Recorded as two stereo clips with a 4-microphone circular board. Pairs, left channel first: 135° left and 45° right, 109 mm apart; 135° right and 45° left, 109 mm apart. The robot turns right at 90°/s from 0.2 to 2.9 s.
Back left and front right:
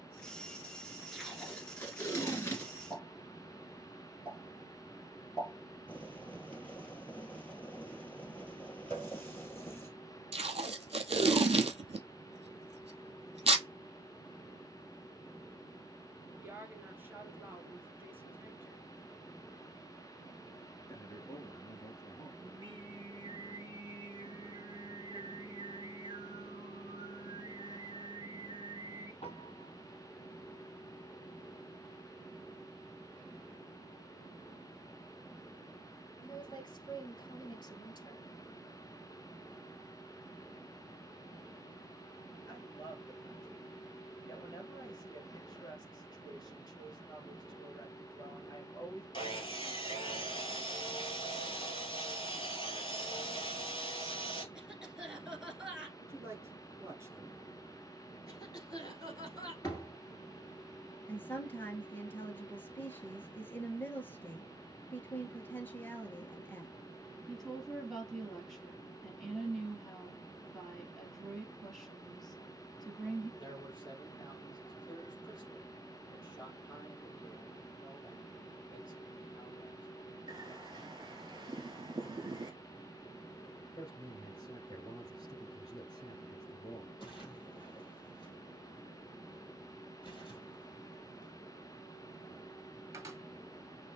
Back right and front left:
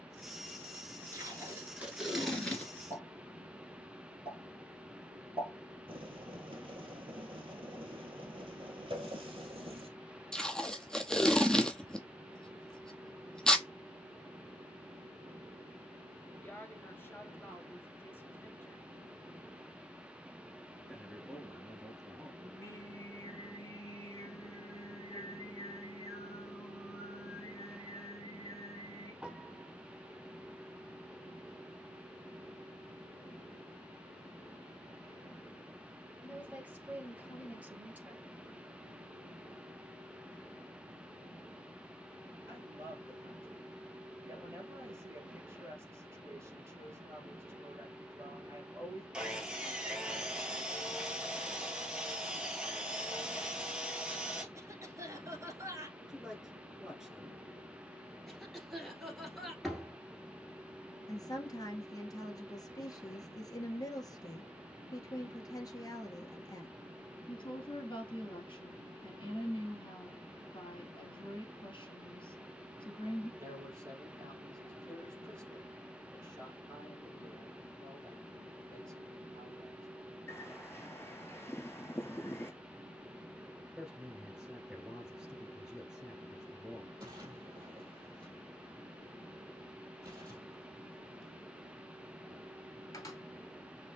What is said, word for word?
The Argonaut shouted loudly for Jason's venture. Senator Bowler of Oklahoma. It was like spring coming into winter. I love the country. Yet whenever I see a picturesque situation chosen on these tours I can go on, I have always Would you like to watch them? And sometimes the intelligible species is in a middle state between potentiality and act. We told her about the election, and Anna knew how, by adroit questions, to bring... There were seven fountains as clear as crystal that shot high in the air and fell down on the basement of our restaurant. First men had snapped their wads of sticky congealed sap against the wall.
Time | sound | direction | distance
1.1 | tape being pulled | 35° left | 1.9 m
2.9 | a pop | 35° left | 3 m
5.9 | boiling | 60° left | 1.4 m
8.9 | a running tap | 70° left | 2 m
10.3 | tape being pulled | 50° right | 0.6 m
16.4 | a woman speaking | 90° right | 1.3 m
20.9 | a man speaking | 135° left | 1.3 m
22.4 | singing | 80° right | 1.5 m
29.2 | a piano | 125° left | 0.9 m
36.2 | a woman speaking | 115° left | 2 m
42.5 | a woman speaking | 100° left | 2.5 m
49.1 | sawing | 125° left | 0.9 m
54.5 | a cough | 30° left | 1.5 m
56.0 | a man speaking | 35° right | 1.3 m
58.3 | a cough | 140° left | 1.6 m
59.6 | a door slam | 135° left | 1.4 m
61.1 | a woman speaking | 165° right | 1.4 m
67.3 | a woman speaking | 140° right | 2.5 m
73.4 | a man speaking | 90° left | 2.5 m
80.3 | a bird | 70° right | 0.8 m
83.8 | a man speaking | 125° left | 1.8 m
87.0 | a splash | 95° left | 2 m
92.9 | a cupboard door | 90° right | 1.0 m